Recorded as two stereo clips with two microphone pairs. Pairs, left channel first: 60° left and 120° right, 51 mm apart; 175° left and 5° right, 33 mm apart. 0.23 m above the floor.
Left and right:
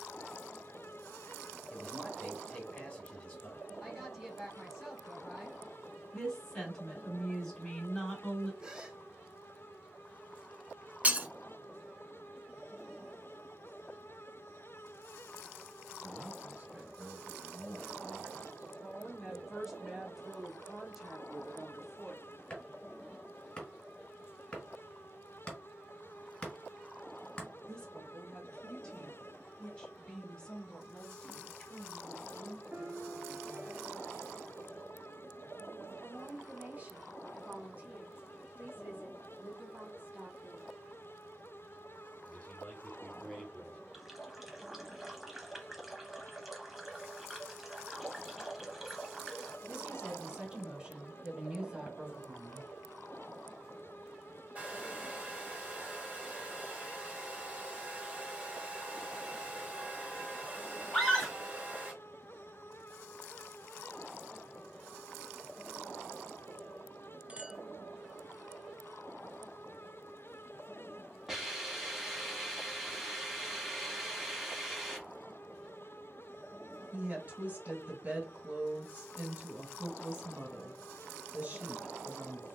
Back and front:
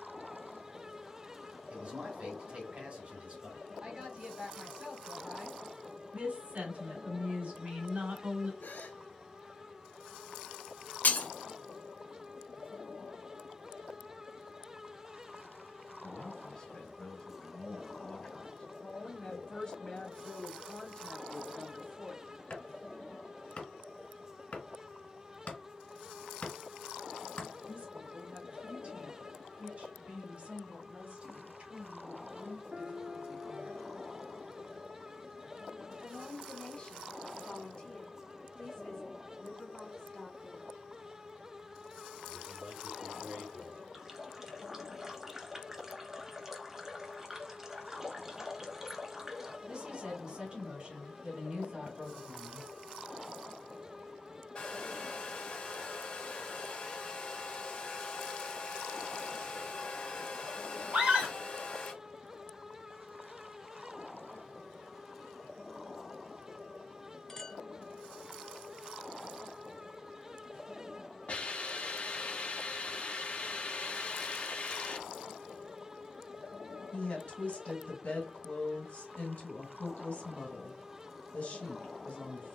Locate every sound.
1.7 s a man speaking: straight ahead, 1.8 m
3.8 s a woman speaking: 40° right, 2 m
6.1 s a woman speaking: 15° right, 1.9 m
8.6 s a gasp: 165° left, 0.7 m
11.0 s breaking glass: 175° right, 0.7 m
16.0 s a man speaking: 120° right, 1.4 m
18.8 s a woman speaking: 165° left, 1.2 m
22.5 s chopping: 130° left, 1.7 m
27.7 s a woman speaking: 5° right, 1.5 m
32.7 s a piano: 65° right, 0.7 m
36.0 s a woman speaking: 140° right, 1.4 m
42.2 s a man speaking: straight ahead, 2.0 m
43.9 s a running tap: 50° right, 0.7 m
49.7 s a woman speaking: 50° right, 2 m
54.5 s a hair dryer: 155° right, 1.4 m
60.9 s a scream: 20° right, 2 m
67.3 s a clink: 120° right, 0.8 m
71.3 s a hiss: 160° left, 1.2 m
76.9 s a woman speaking: 165° right, 2 m